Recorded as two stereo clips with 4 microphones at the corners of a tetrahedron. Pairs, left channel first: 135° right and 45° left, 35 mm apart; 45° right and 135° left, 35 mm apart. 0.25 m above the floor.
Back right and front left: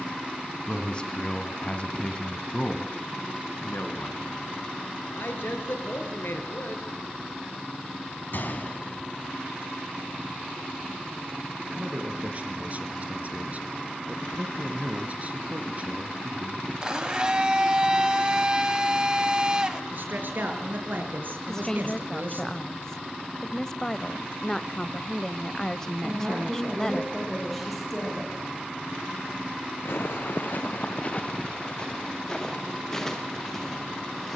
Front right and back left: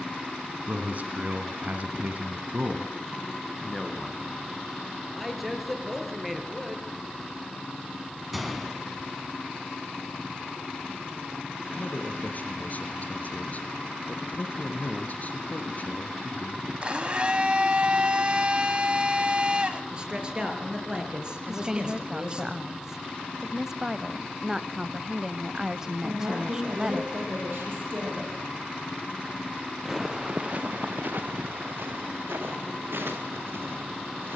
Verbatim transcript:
Will his grill has occasionally rolled? No one. I judge that both are made of wood. Another objection by circumstances that the character and nose support each other evenly. Stretched out on the blankets. The stranger drops her eyes. But Miss Bridle, not comprehending that Ireton meant to initial letter,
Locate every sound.
0.7 s a man speaking: 165° left, 2.0 m
3.6 s a man speaking: 135° right, 3.5 m
5.1 s a man speaking: 140° right, 4.5 m
8.3 s a gunshot: 140° right, 2 m
11.7 s a man speaking: 5° right, 3.5 m
16.8 s a blender: 95° left, 1.6 m
19.9 s a man speaking: 70° left, 4 m
21.5 s a woman speaking: 175° left, 0.9 m
26.0 s a woman speaking: 135° left, 8 m
29.9 s footsteps: 140° right, 1.5 m; by 34.4 s 140° left, 6.5 m